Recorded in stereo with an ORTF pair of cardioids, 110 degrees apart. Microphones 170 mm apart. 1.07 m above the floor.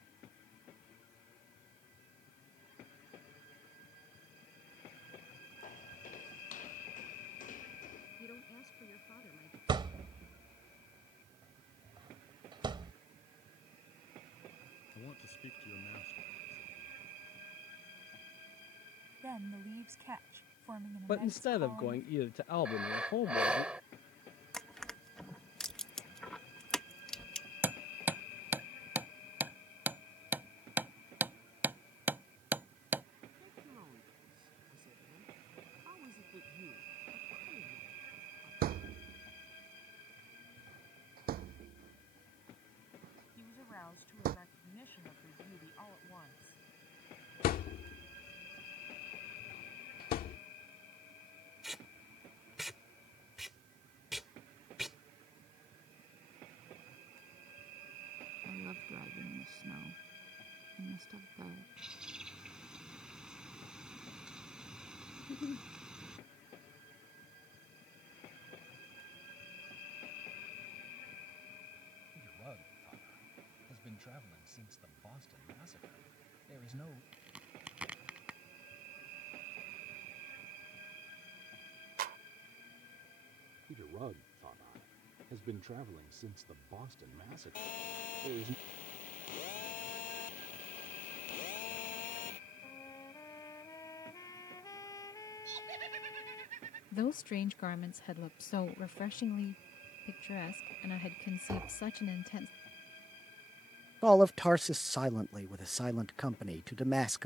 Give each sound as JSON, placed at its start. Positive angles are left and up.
{"t": 5.6, "sound": "footsteps", "azimuth_deg": 50}
{"t": 8.2, "sound": "a woman speaking", "azimuth_deg": 20}
{"t": 9.7, "sound": "a thud", "azimuth_deg": -30}
{"t": 14.9, "sound": "a man speaking", "azimuth_deg": 40}
{"t": 19.2, "sound": "a woman speaking", "azimuth_deg": -15}
{"t": 21.1, "sound": "a man speaking", "azimuth_deg": 60}
{"t": 22.6, "sound": "breathing", "azimuth_deg": -5}
{"t": 24.5, "sound": "crushing", "azimuth_deg": 5}
{"t": 27.6, "sound": "hammering", "azimuth_deg": -10}
{"t": 33.4, "sound": "a woman speaking", "azimuth_deg": -25}
{"t": 38.6, "sound": "a thud", "azimuth_deg": -65}
{"t": 43.4, "sound": "a woman speaking", "azimuth_deg": 10}
{"t": 47.4, "sound": "a thud", "azimuth_deg": 60}
{"t": 51.6, "sound": "tape being pulled", "azimuth_deg": 0}
{"t": 58.5, "sound": "a woman speaking", "azimuth_deg": -25}
{"t": 61.8, "sound": "a bird", "azimuth_deg": -5}
{"t": 65.2, "sound": "a giggle", "azimuth_deg": 30}
{"t": 72.2, "sound": "a man speaking", "azimuth_deg": -5}
{"t": 77.1, "sound": "a crack", "azimuth_deg": -5}
{"t": 82.0, "sound": "a clap", "azimuth_deg": -60}
{"t": 83.7, "sound": "a man speaking", "azimuth_deg": -45}
{"t": 87.5, "sound": "a phone buzzing", "azimuth_deg": 55}
{"t": 92.6, "sound": "a trumpet", "azimuth_deg": 20}
{"t": 95.5, "sound": "laughter", "azimuth_deg": -45}
{"t": 96.9, "sound": "a woman speaking", "azimuth_deg": 55}
{"t": 101.5, "sound": "tapping", "azimuth_deg": -20}
{"t": 104.0, "sound": "a man speaking", "azimuth_deg": 0}